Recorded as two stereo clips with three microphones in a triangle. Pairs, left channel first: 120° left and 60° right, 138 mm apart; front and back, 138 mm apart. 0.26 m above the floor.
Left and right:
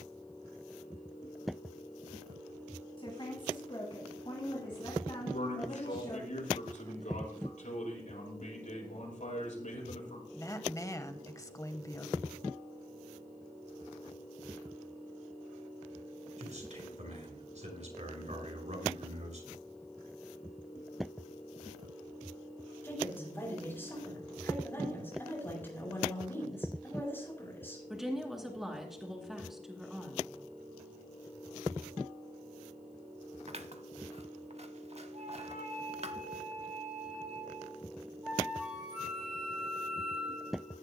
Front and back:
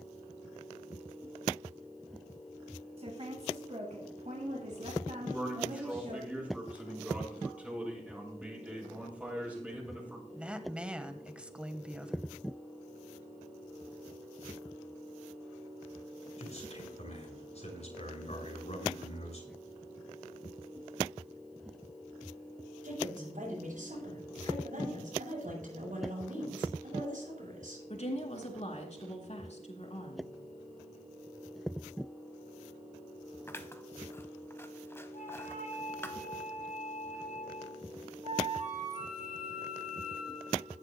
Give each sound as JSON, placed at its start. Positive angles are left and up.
{"t": 3.0, "sound": "a woman speaking", "azimuth_deg": 160, "distance_m": 1.6}
{"t": 5.2, "sound": "a man speaking", "azimuth_deg": 100, "distance_m": 5.5}
{"t": 10.3, "sound": "a woman speaking", "azimuth_deg": 110, "distance_m": 1.0}
{"t": 16.4, "sound": "a man speaking", "azimuth_deg": -30, "distance_m": 4.0}
{"t": 22.8, "sound": "a woman speaking", "azimuth_deg": -165, "distance_m": 7.5}
{"t": 27.9, "sound": "a woman speaking", "azimuth_deg": 25, "distance_m": 3.0}
{"t": 33.5, "sound": "scissors", "azimuth_deg": -70, "distance_m": 0.7}
{"t": 35.1, "sound": "a flute", "azimuth_deg": -30, "distance_m": 8.0}
{"t": 38.2, "sound": "a flute", "azimuth_deg": -150, "distance_m": 4.0}